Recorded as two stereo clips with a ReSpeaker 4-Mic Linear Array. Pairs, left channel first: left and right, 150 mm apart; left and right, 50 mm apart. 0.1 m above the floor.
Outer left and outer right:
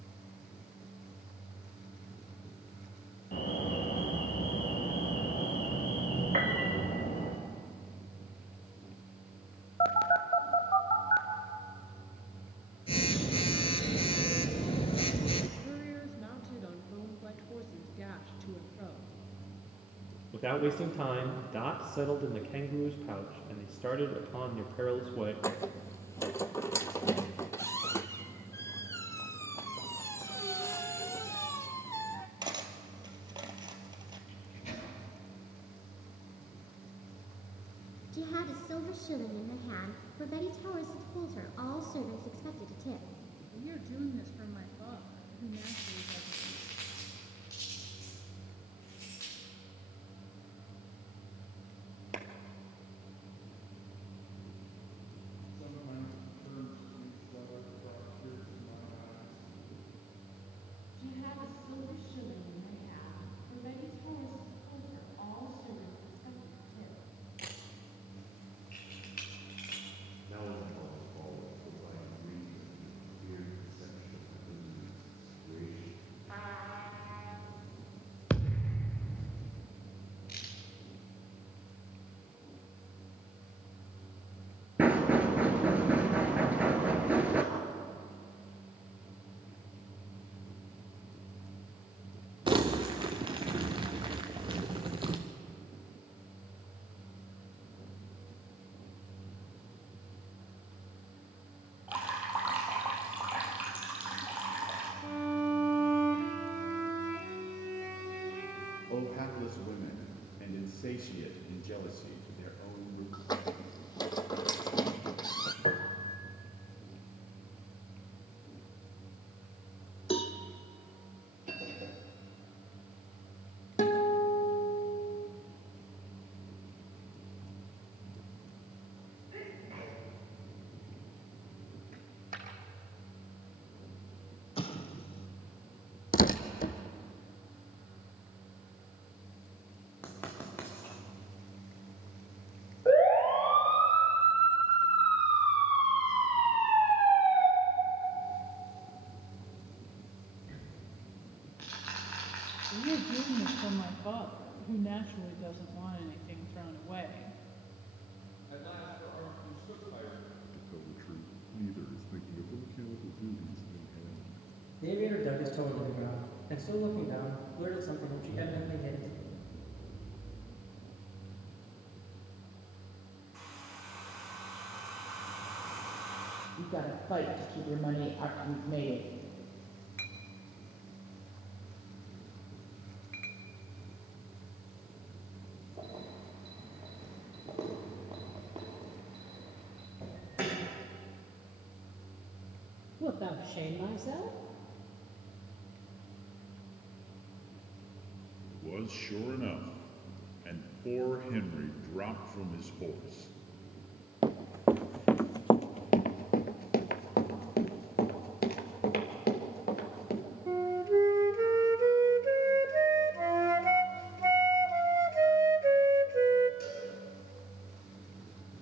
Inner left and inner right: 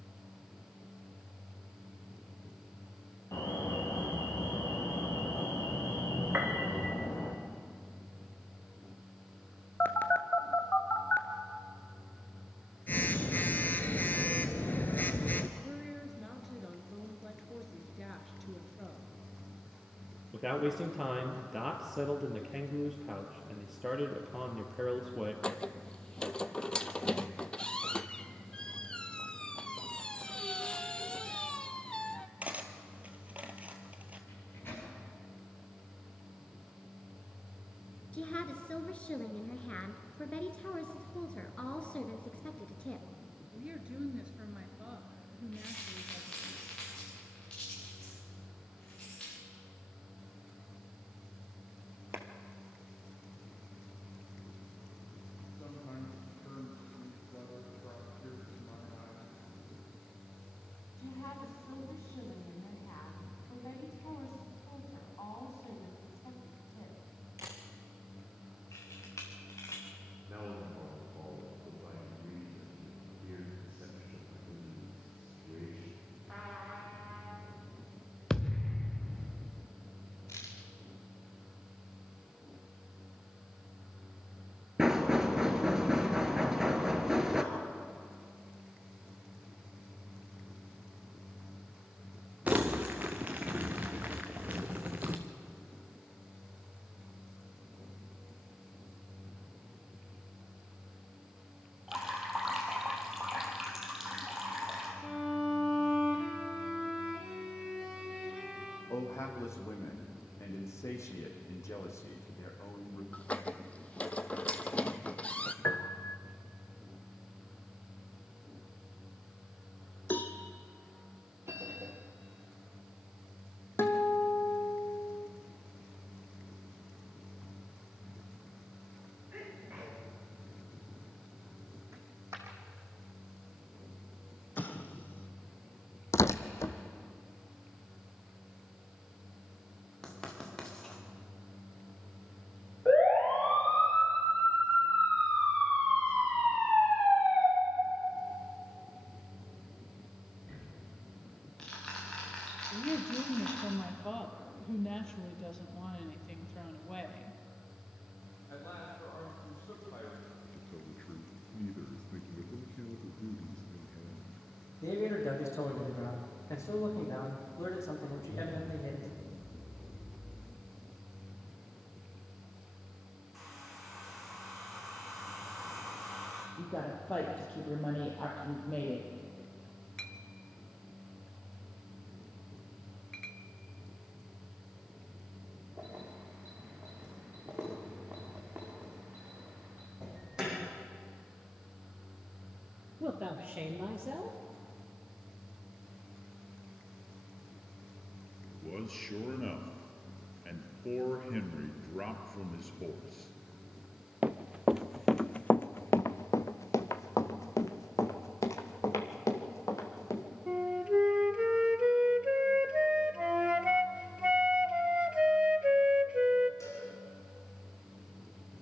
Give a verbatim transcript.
Couriers mounted on foam-flecked horses dashed to and fro. Without wasting time, Dot settled in the kangaroo's pouch, and they started upon their perilous way. She had a silver shilling in her hand, for Betty Towers had told her all servants expected a tip. We are doing this for my father, who naturally doesn't eat. Sometimes turn sweet flower brought tears to my eyes. She had a silver shilling in her hand, for Betty Towers had told her all servants expected a tip. Melancholy followed, providing reason with a clear conception of Elizabeth's situation. O hapless women, and insatiate in jealousy for their own ruin. We are doing this for my father, who naturally doesn't want anything thrown away. At last her arm grew so tired. To tell the truth, neither is thinking of the mechanical duties in hand. The aviator dug his toe into the ground, and still looking down, blurted something which he evidently hate. You gotta fight to keep your money after you've made it. Wilt thou shame thyself? It was sure enough, and poor Henry dropped from his horse.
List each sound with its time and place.
3.3 s an alarm: 70° left (ahead or behind), 5 m
6.3 s a piano: 50° right (ahead or behind), 4.5 m
9.8 s a phone buzzing: 40° left (ahead or behind), 1.0 m
15.6 s a woman speaking: centre (ahead or behind), 1.8 m
20.3 s a man speaking: 5° right (ahead or behind), 1.9 m
25.4 s a squeak: 20° left (ahead or behind), 0.7 m
32.4 s cutlery clinking: 30° right (ahead or behind), 1.6 m
34.3 s a microwave: 45° left (ahead or behind), 9.5 m
38.1 s a woman speaking: 25° left (ahead or behind), 1.3 m
43.5 s a woman speaking: 20° right (ahead or behind), 1.7 m
45.5 s keys jangling: 20° left (ahead or behind), 9 m
52.1 s a clap: 50° right (ahead or behind), 1.6 m
55.5 s a man speaking: 50° left (ahead or behind), 5 m
61.0 s a woman speaking: 80° left, 7 m
67.4 s a camera shutter: 65° right (ahead or behind), 2.5 m
68.7 s a camera shutter: 75° left (ahead or behind), 4 m
70.2 s a man speaking: 40° right (ahead or behind), 6.5 m
76.3 s a trumpet: 5° right (ahead or behind), 7 m
78.3 s a thud: 10° left (ahead or behind), 0.5 m
80.3 s a crack: 80° left, 6 m
84.8 s knocking: 10° right (ahead or behind), 1.7 m
92.5 s crumpling: 30° right (ahead or behind), 2.0 m
101.9 s dripping: 10° right (ahead or behind), 4 m
105.0 s a violin: 15° right (ahead or behind), 3.5 m
108.9 s a man speaking: 70° left (ahead or behind), 4 m
113.1 s a squeak: 25° left (ahead or behind), 0.9 m
115.6 s a piano: 45° left (ahead or behind), 1.1 m
120.1 s a cowbell: 40° left (ahead or behind), 1.5 m
121.5 s a bell: 60° right (ahead or behind), 2.5 m
123.8 s a guitar: 50° left (ahead or behind), 1.6 m
129.3 s a sneeze: 35° right (ahead or behind), 8.5 m
131.9 s a dropped coin: 65° right (ahead or behind), 2.5 m
134.6 s an explosion: 35° left (ahead or behind), 1.3 m
136.1 s tearing paper: 70° left (ahead or behind), 0.9 m
140.0 s writing: 15° left (ahead or behind), 4.5 m
142.8 s a siren: 20° left (ahead or behind), 8 m; by 147.5 s 10° right (ahead or behind), 8.5 m
150.4 s ticking: 15° left (ahead or behind), 7.5 m
152.7 s a woman speaking: 10° left (ahead or behind), 2.5 m
158.5 s a man speaking: 50° left (ahead or behind), 5.5 m
160.4 s a man speaking: 20° left (ahead or behind), 1.7 m
164.8 s a man speaking: 75° left (ahead or behind), 6 m
168.1 s a zipper: 40° left (ahead or behind), 2.5 m
173.3 s a hair dryer: centre (ahead or behind), 4.5 m
176.6 s a woman speaking: 25° left (ahead or behind), 2.5 m
180.0 s a clink: 15° left (ahead or behind), 1.1 m
185.8 s keys jangling: 35° right (ahead or behind), 8 m
190.0 s an alarm: 15° right (ahead or behind), 8.5 m
193.0 s a man speaking: 25° right (ahead or behind), 1.9 m
198.4 s a man speaking: centre (ahead or behind), 2 m
204.2 s running footsteps: 30° right (ahead or behind), 0.8 m; by 210.2 s 80° left, 3 m
210.5 s a flute: 20° right (ahead or behind), 0.7 m
216.6 s a cowbell: 80° left, 7 m